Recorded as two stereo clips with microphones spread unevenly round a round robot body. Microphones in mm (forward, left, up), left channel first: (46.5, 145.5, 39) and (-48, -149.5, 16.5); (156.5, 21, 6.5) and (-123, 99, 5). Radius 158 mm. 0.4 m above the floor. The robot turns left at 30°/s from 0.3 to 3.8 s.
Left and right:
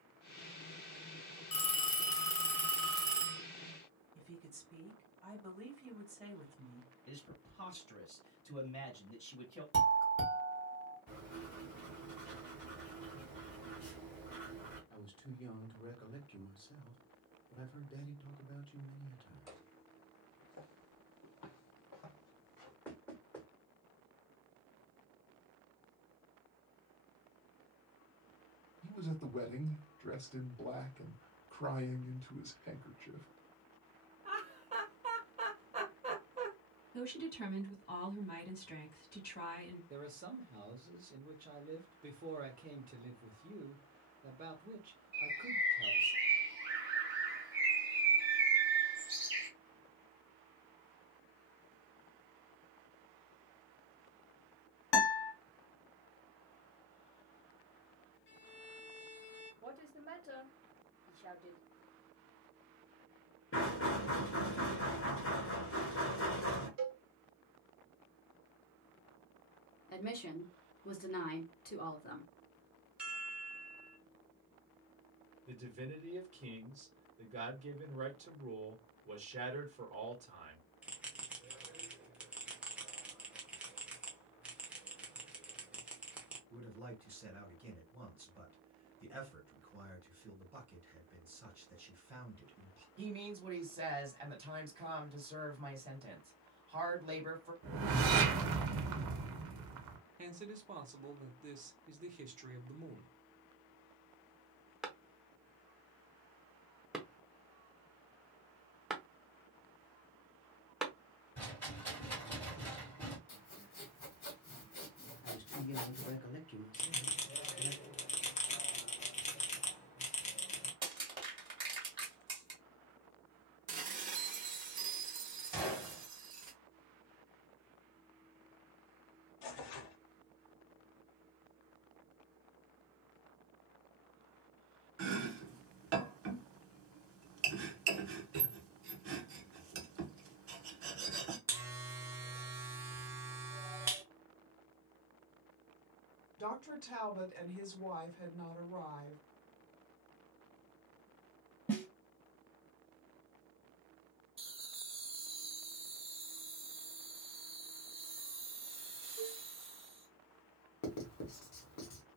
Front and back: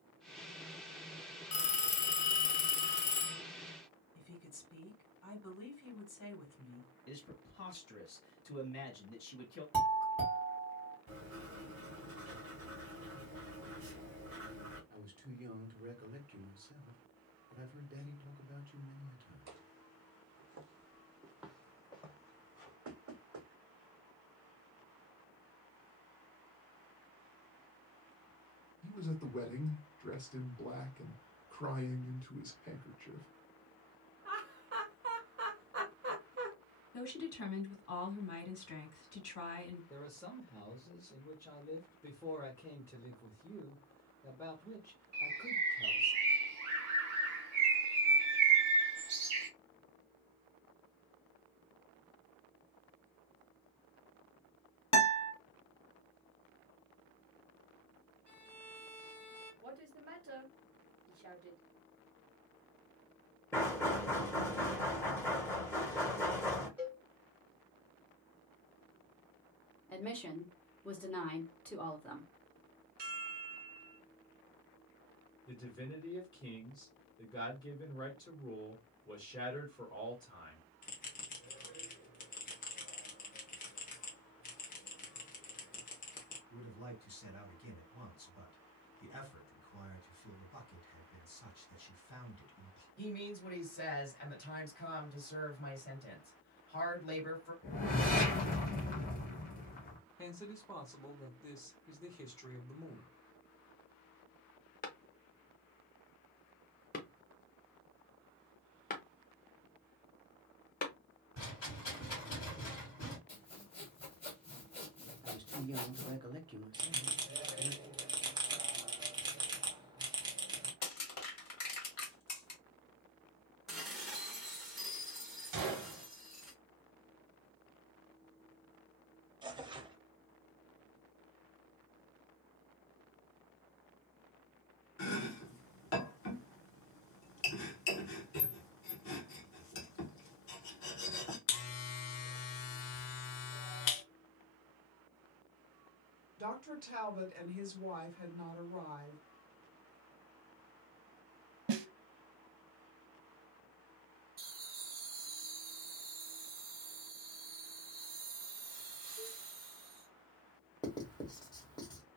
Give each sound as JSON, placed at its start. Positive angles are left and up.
{"t": 1.5, "sound": "a phone ringing", "azimuth_deg": 20, "distance_m": 0.5}
{"t": 4.2, "sound": "a woman speaking", "azimuth_deg": -25, "distance_m": 1.8}
{"t": 7.1, "sound": "a man speaking", "azimuth_deg": 5, "distance_m": 1.4}
{"t": 9.7, "sound": "a doorbell", "azimuth_deg": -115, "distance_m": 1.8}
{"t": 11.1, "sound": "writing", "azimuth_deg": 165, "distance_m": 1.8}
{"t": 14.9, "sound": "a man speaking", "azimuth_deg": 140, "distance_m": 1.1}
{"t": 19.5, "sound": "footsteps", "azimuth_deg": 160, "distance_m": 1.2}
{"t": 22.9, "sound": "knocking", "azimuth_deg": 160, "distance_m": 1.3}
{"t": 28.8, "sound": "a man speaking", "azimuth_deg": 15, "distance_m": 1.6}
{"t": 34.2, "sound": "laughter", "azimuth_deg": -160, "distance_m": 1.0}
{"t": 36.9, "sound": "a woman speaking", "azimuth_deg": 15, "distance_m": 1.5}
{"t": 39.9, "sound": "a man speaking", "azimuth_deg": -90, "distance_m": 0.8}
{"t": 45.1, "sound": "a bird", "azimuth_deg": 175, "distance_m": 1.2}
{"t": 54.9, "sound": "a guitar", "azimuth_deg": 55, "distance_m": 1.1}
{"t": 58.3, "sound": "a violin", "azimuth_deg": 25, "distance_m": 1.2}
{"t": 59.6, "sound": "a woman speaking", "azimuth_deg": -175, "distance_m": 1.1}
{"t": 63.5, "sound": "knocking", "azimuth_deg": 60, "distance_m": 1.3}
{"t": 66.8, "sound": "a cowbell", "azimuth_deg": -110, "distance_m": 1.0}
{"t": 69.9, "sound": "a woman speaking", "azimuth_deg": 65, "distance_m": 1.0}
{"t": 73.0, "sound": "a chime", "azimuth_deg": 175, "distance_m": 0.9}
{"t": 75.5, "sound": "a man speaking", "azimuth_deg": -80, "distance_m": 1.3}
{"t": 80.8, "sound": "a bell", "azimuth_deg": -35, "distance_m": 0.7}
{"t": 86.5, "sound": "a man speaking", "azimuth_deg": -30, "distance_m": 2.0}
{"t": 93.0, "sound": "a woman speaking", "azimuth_deg": -55, "distance_m": 1.6}
{"t": 97.6, "sound": "a whoosh", "azimuth_deg": -80, "distance_m": 0.9}
{"t": 100.2, "sound": "a man speaking", "azimuth_deg": -85, "distance_m": 0.9}
{"t": 104.8, "sound": "a clap", "azimuth_deg": -30, "distance_m": 0.6}
{"t": 111.4, "sound": "a rattle", "azimuth_deg": -15, "distance_m": 1.9}
{"t": 113.3, "sound": "sawing", "azimuth_deg": 50, "distance_m": 1.5}
{"t": 115.2, "sound": "a man speaking", "azimuth_deg": 110, "distance_m": 0.9}
{"t": 116.7, "sound": "a bell", "azimuth_deg": 115, "distance_m": 0.8}
{"t": 120.8, "sound": "crushing", "azimuth_deg": -40, "distance_m": 1.4}
{"t": 123.7, "sound": "dishes clattering", "azimuth_deg": -105, "distance_m": 0.7}
{"t": 125.5, "sound": "a gunshot", "azimuth_deg": 155, "distance_m": 1.4}
{"t": 129.4, "sound": "tearing paper", "azimuth_deg": 90, "distance_m": 0.6}
{"t": 135.0, "sound": "chopping", "azimuth_deg": -55, "distance_m": 0.8}
{"t": 141.5, "sound": "a buzzer", "azimuth_deg": -30, "distance_m": 0.5}
{"t": 146.4, "sound": "a woman speaking", "azimuth_deg": 125, "distance_m": 1.4}
{"t": 151.7, "sound": "a snare drum", "azimuth_deg": 155, "distance_m": 0.5}
{"t": 154.4, "sound": "laughter", "azimuth_deg": -160, "distance_m": 0.9}
{"t": 159.2, "sound": "a cowbell", "azimuth_deg": -60, "distance_m": 0.9}
{"t": 160.8, "sound": "writing", "azimuth_deg": 55, "distance_m": 0.9}